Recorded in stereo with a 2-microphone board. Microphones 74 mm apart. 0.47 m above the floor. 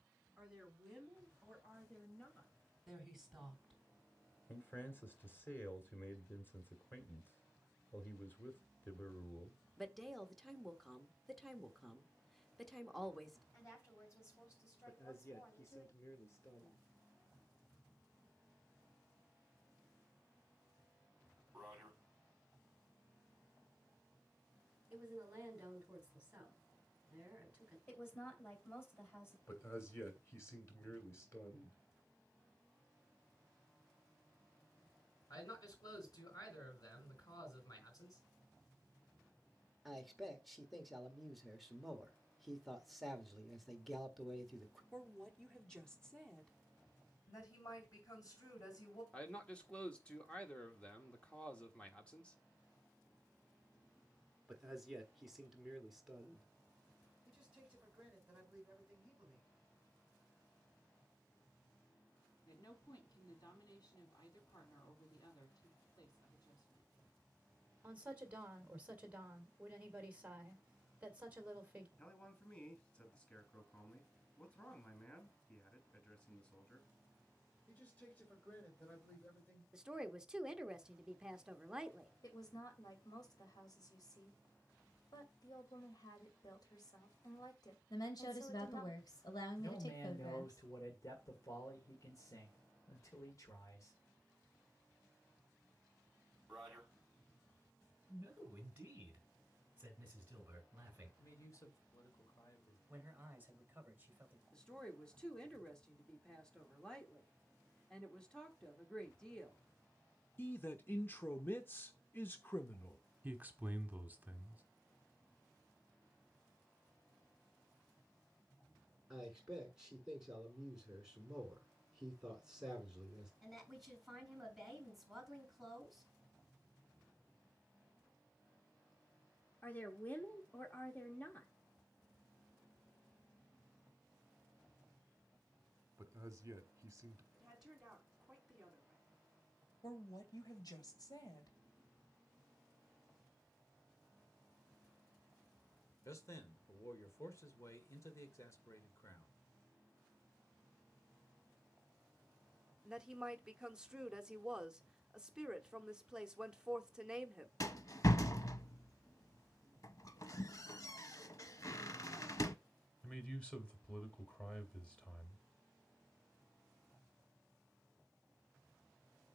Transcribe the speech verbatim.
Are there women or are there not? There he stopped. Saint Francis de Sales, who made Vincent's acquaintance while he was with de Bérulle. But Dale, the time will come, the time will come, the time always. And afterwards was forced to strike but as yet he seemed merely stunned. Roger. It was in a land down towards the south. There, I took it. It was not like most of the houses. But as yet he seemed merely stunned. I had not disclosed to either of them the cause of my absence. I expect she thinks I'll amuse her some more, he thought savagely as they galloped away through the... For what you have just said. That he might be construed as he would... I had not disclosed to either of them the cause of my absence. But as yet he seemed merely stunned. He just takes it for granted that I believe everything he believes. At no point can the domination of either partner over the other take place of adjustment. On such a dawn, or such a dawn, would anybody sigh that such a little figure... Only one for me, said the Scarecrow calmly. What's wrong, my man? He added, addressing the soldier. He just takes it for granted that I believe everything... The story was too interesting to be passed over lightly. It was not like most of the houses you see. But the old woman had it built herself and liked it. The men showed us about the works, allowing me to take photographs. No man knows to what a depth of folly he can sink until he tries. Roger. No, indeed, said Missus Dilbert, laughing. Made use of the political cry of his... When her eyes had recovered, she felt it. The story was too interesting to be passed over lightly, and it was talked of a great deal. He that intromits is criminal. He explained those things. I expect she thinks I'll amuse her some more, he thought savagely as... And that we should find him a babe in swaddling clothes? Are there women or are there not? But as yet he seemed... It had turned out quite the other way. For what you have just said. Just then, a warrior forced his way into the exasperated crowd. That he might be construed as he was, a spirit from this place went forth to name him. He made use of the political cry of his time.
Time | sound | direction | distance
0.4 | a woman speaking | 10° right (ahead or behind) | 3.5 m
2.9 | a woman speaking | 5° right (ahead or behind) | 4.5 m
4.5 | a man speaking | 30° left (ahead or behind) | 1.9 m
9.8 | a woman speaking | 5° left (ahead or behind) | 1.0 m
13.5 | a woman speaking | 40° left (ahead or behind) | 3 m
14.8 | a man speaking | 40° left (ahead or behind) | 1.1 m
21.5 | a man speaking | 10° right (ahead or behind) | 3.5 m
24.9 | a woman speaking | 20° right (ahead or behind) | 3 m
27.9 | a woman speaking | 30° left (ahead or behind) | 3 m
29.5 | a man speaking | 35° left (ahead or behind) | 3 m
35.3 | a man speaking | 55° left (ahead or behind) | 4 m
39.9 | a man speaking | centre (ahead or behind) | 1.6 m
44.9 | a woman speaking | 10° left (ahead or behind) | 1.2 m
47.3 | a woman speaking | 55° left (ahead or behind) | 4 m
49.1 | a man speaking | 20° left (ahead or behind) | 1.3 m
54.5 | a man speaking | 5° right (ahead or behind) | 1.6 m
57.2 | a man speaking | 15° right (ahead or behind) | 4 m
62.5 | a woman speaking | 60° left (ahead or behind) | 3 m
67.8 | a woman speaking | 20° right (ahead or behind) | 1.9 m
72.0 | a man speaking | 20° left (ahead or behind) | 3.5 m
77.7 | a man speaking | 20° left (ahead or behind) | 2.5 m
79.7 | a woman speaking | 10° right (ahead or behind) | 0.8 m
82.2 | a woman speaking | 60° left (ahead or behind) | 2.5 m
87.9 | a woman speaking | 65° left (ahead or behind) | 1.8 m
89.6 | a man speaking | 50° left (ahead or behind) | 1.7 m
96.5 | a man speaking | 5° right (ahead or behind) | 4 m
98.1 | a man speaking | 20° right (ahead or behind) | 4 m
101.2 | a man speaking | 45° left (ahead or behind) | 2 m
102.9 | a man speaking | 25° right (ahead or behind) | 2 m
104.5 | a woman speaking | 15° left (ahead or behind) | 1.3 m
110.4 | a man speaking | 30° left (ahead or behind) | 0.8 m
113.2 | a man speaking | 25° right (ahead or behind) | 1.1 m
119.1 | a man speaking | 10° right (ahead or behind) | 4 m
123.4 | a woman speaking | centre (ahead or behind) | 4.5 m
129.6 | a woman speaking | 25° left (ahead or behind) | 1.0 m
136.0 | a man speaking | 40° right (ahead or behind) | 0.9 m
137.3 | a woman speaking | 5° right (ahead or behind) | 4 m
139.8 | a woman speaking | 65° left (ahead or behind) | 1.9 m
146.1 | a man speaking | 45° left (ahead or behind) | 1.3 m
152.8 | a woman speaking | 10° right (ahead or behind) | 0.8 m
157.6 | a rattle | 50° left (ahead or behind) | 0.5 m
163.0 | a man speaking | 15° left (ahead or behind) | 1.7 m